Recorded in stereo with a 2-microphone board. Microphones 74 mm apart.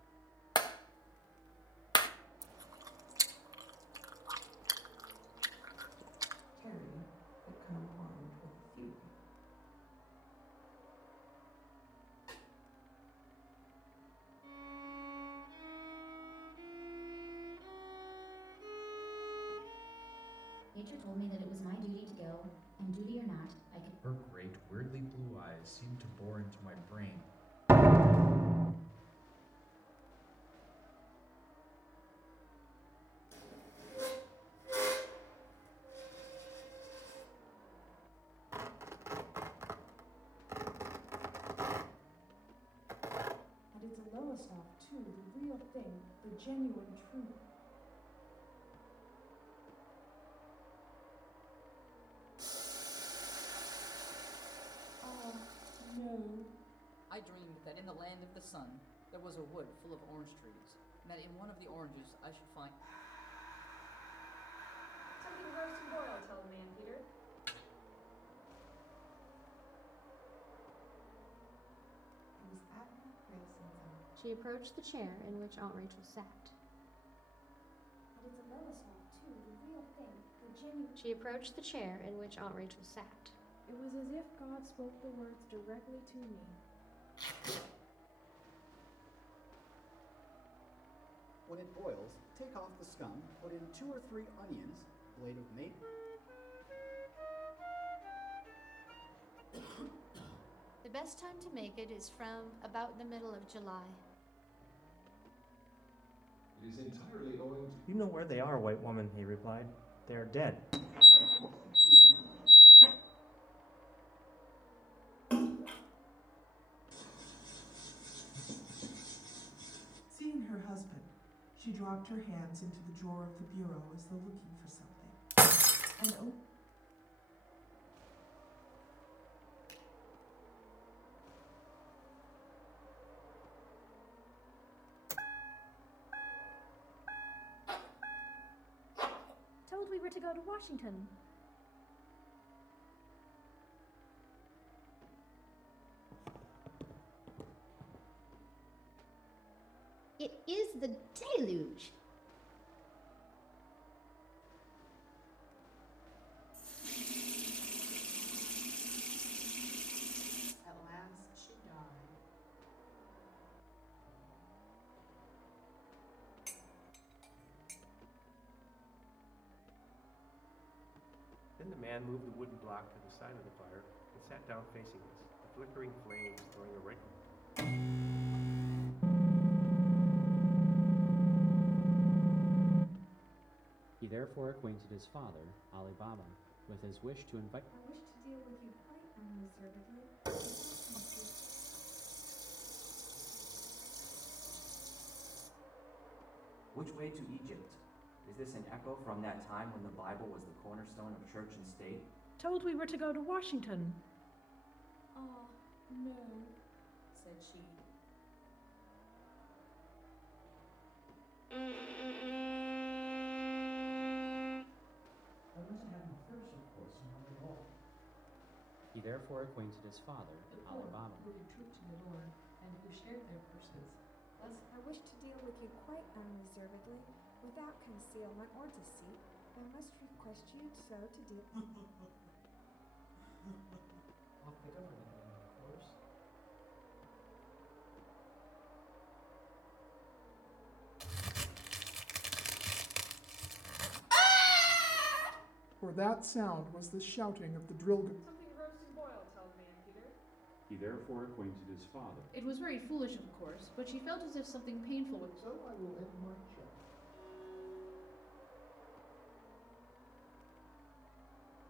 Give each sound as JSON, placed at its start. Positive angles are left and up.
{"t": 0.6, "sound": "a clap", "side_deg": 80, "distance_m": 1.0}
{"t": 2.4, "sound": "chewing", "side_deg": -55, "distance_m": 0.9}
{"t": 6.5, "sound": "a woman speaking", "side_deg": 85, "distance_m": 5.0}
{"t": 12.3, "sound": "a snare drum", "side_deg": 55, "distance_m": 8.5}
{"t": 14.4, "sound": "a violin", "side_deg": -75, "distance_m": 1.1}
{"t": 20.7, "sound": "a woman speaking", "side_deg": 65, "distance_m": 4.0}
{"t": 24.0, "sound": "a man speaking", "side_deg": 30, "distance_m": 4.5}
{"t": 27.7, "sound": "a door slam", "side_deg": -30, "distance_m": 1.7}
{"t": 33.3, "sound": "a squeak", "side_deg": 35, "distance_m": 6.0}
{"t": 38.5, "sound": "tearing paper", "side_deg": -40, "distance_m": 1.0}
{"t": 43.7, "sound": "a woman speaking", "side_deg": 90, "distance_m": 5.0}
{"t": 52.4, "sound": "boiling", "side_deg": -65, "distance_m": 1.0}
{"t": 55.0, "sound": "a woman speaking", "side_deg": 70, "distance_m": 3.5}
{"t": 57.1, "sound": "a man speaking", "side_deg": 85, "distance_m": 1.5}
{"t": 62.8, "sound": "breathing", "side_deg": 55, "distance_m": 8.5}
{"t": 65.2, "sound": "a woman speaking", "side_deg": 40, "distance_m": 4.0}
{"t": 67.5, "sound": "a snare drum", "side_deg": 25, "distance_m": 2.0}
{"t": 72.4, "sound": "a woman speaking", "side_deg": 70, "distance_m": 6.5}
{"t": 74.2, "sound": "a woman speaking", "side_deg": -55, "distance_m": 0.9}
{"t": 78.2, "sound": "a woman speaking", "side_deg": 65, "distance_m": 7.0}
{"t": 81.0, "sound": "a woman speaking", "side_deg": 10, "distance_m": 1.4}
{"t": 83.7, "sound": "a woman speaking", "side_deg": 35, "distance_m": 1.7}
{"t": 87.2, "sound": "tape being pulled", "side_deg": 70, "distance_m": 4.5}
{"t": 91.5, "sound": "a man speaking", "side_deg": 55, "distance_m": 3.0}
{"t": 95.8, "sound": "a flute", "side_deg": 15, "distance_m": 1.2}
{"t": 99.5, "sound": "a cough", "side_deg": 80, "distance_m": 8.0}
{"t": 100.8, "sound": "a woman speaking", "side_deg": -5, "distance_m": 1.2}
{"t": 106.6, "sound": "a man speaking", "side_deg": 70, "distance_m": 5.0}
{"t": 107.9, "sound": "a man speaking", "side_deg": 50, "distance_m": 1.2}
{"t": 110.7, "sound": "a fire alarm", "side_deg": -5, "distance_m": 1.1}
{"t": 115.3, "sound": "a splash", "side_deg": 20, "distance_m": 1.8}
{"t": 116.9, "sound": "scissors", "side_deg": 80, "distance_m": 3.0}
{"t": 120.1, "sound": "a woman speaking", "side_deg": 50, "distance_m": 10.0}
{"t": 125.3, "sound": "breaking glass", "side_deg": -25, "distance_m": 0.9}
{"t": 129.7, "sound": "a finger snap", "side_deg": 45, "distance_m": 6.0}
{"t": 135.1, "sound": "a chime", "side_deg": -40, "distance_m": 0.7}
{"t": 137.7, "sound": "a zipper", "side_deg": 70, "distance_m": 3.5}
{"t": 139.7, "sound": "a woman speaking", "side_deg": 35, "distance_m": 1.0}
{"t": 146.1, "sound": "footsteps", "side_deg": 0, "distance_m": 1.4}
{"t": 150.2, "sound": "a woman speaking", "side_deg": 5, "distance_m": 0.8}
{"t": 156.5, "sound": "a running tap", "side_deg": 15, "distance_m": 1.1}
{"t": 160.6, "sound": "a woman speaking", "side_deg": 40, "distance_m": 5.5}
{"t": 166.5, "sound": "cutlery clinking", "side_deg": 0, "distance_m": 0.9}
{"t": 171.6, "sound": "a man speaking", "side_deg": 25, "distance_m": 2.0}
{"t": 176.1, "sound": "a microwave", "side_deg": 40, "distance_m": 1.7}
{"t": 179.0, "sound": "typing on a keyboard", "side_deg": 30, "distance_m": 0.9}
{"t": 184.0, "sound": "a man speaking", "side_deg": -80, "distance_m": 0.6}
{"t": 187.7, "sound": "a woman speaking", "side_deg": 55, "distance_m": 9.5}
{"t": 190.2, "sound": "a running tap", "side_deg": -75, "distance_m": 1.8}
{"t": 196.7, "sound": "a man speaking", "side_deg": 40, "distance_m": 3.0}
{"t": 202.4, "sound": "a woman speaking", "side_deg": 15, "distance_m": 1.1}
{"t": 205.1, "sound": "a woman speaking", "side_deg": 60, "distance_m": 2.5}
{"t": 211.5, "sound": "a violin", "side_deg": 15, "distance_m": 0.8}
{"t": 215.5, "sound": "a woman speaking", "side_deg": 45, "distance_m": 6.5}
{"t": 218.9, "sound": "a man speaking", "side_deg": -70, "distance_m": 1.4}
{"t": 220.5, "sound": "a woman speaking", "side_deg": 50, "distance_m": 8.5}
{"t": 224.7, "sound": "a woman speaking", "side_deg": 75, "distance_m": 1.6}
{"t": 231.5, "sound": "laughter", "side_deg": 40, "distance_m": 10.0}
{"t": 234.4, "sound": "a man speaking", "side_deg": 90, "distance_m": 8.0}
{"t": 241.0, "sound": "a crack", "side_deg": -5, "distance_m": 1.1}
{"t": 244.1, "sound": "a scream", "side_deg": 80, "distance_m": 9.0}
{"t": 245.8, "sound": "a woman speaking", "side_deg": 25, "distance_m": 1.1}
{"t": 248.2, "sound": "a woman speaking", "side_deg": 35, "distance_m": 2.5}
{"t": 250.7, "sound": "a man speaking", "side_deg": 20, "distance_m": 2.5}
{"t": 252.3, "sound": "a woman speaking", "side_deg": 55, "distance_m": 2.5}
{"t": 255.4, "sound": "a man speaking", "side_deg": 85, "distance_m": 4.0}
{"t": 257.1, "sound": "a violin", "side_deg": 80, "distance_m": 6.5}